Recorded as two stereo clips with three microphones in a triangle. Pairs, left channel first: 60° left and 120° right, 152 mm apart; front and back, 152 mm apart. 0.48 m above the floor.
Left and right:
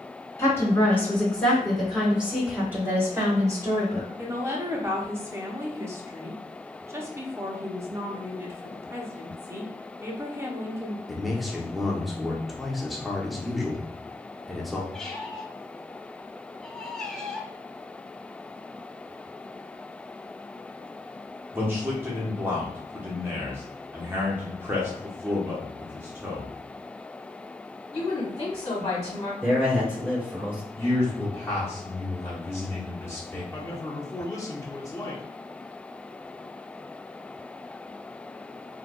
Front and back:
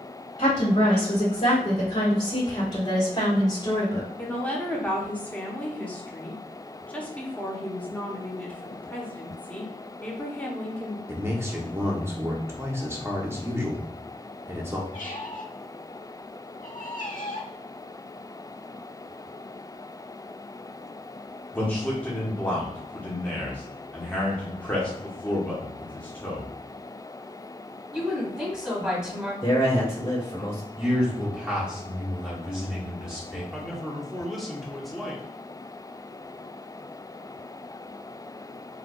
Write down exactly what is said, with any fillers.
Captain Bryce was exactly the kind of sea captain that is found in storybooks. In a letter about his family history, just before he was nominated for the presidency, Abraham Lincoln... It makes your lungs work twice as hard as usual, and it's all... Von Schlichten and Blount put in theirs, and Harrington pressed the floor button with his toe. You wouldn't think so by tomorrow. There I had to live for most... Years will pass and you will have visiting in this space. I've never before listened to what it's like.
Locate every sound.
0.4 s a woman speaking: 5° right, 2.0 m; by 4.1 s 60° right, 2.5 m
4.2 s a woman speaking: 70° right, 0.7 m
11.1 s a man speaking: 150° left, 0.7 m
14.9 s a squeak: 25° right, 0.7 m
21.5 s a man speaking: 65° right, 0.8 m
27.9 s a woman speaking: 105° left, 1.5 m
29.4 s a man speaking: 40° right, 1.9 m
30.8 s a man speaking: 105° left, 1.1 m
33.5 s a man speaking: 90° left, 0.8 m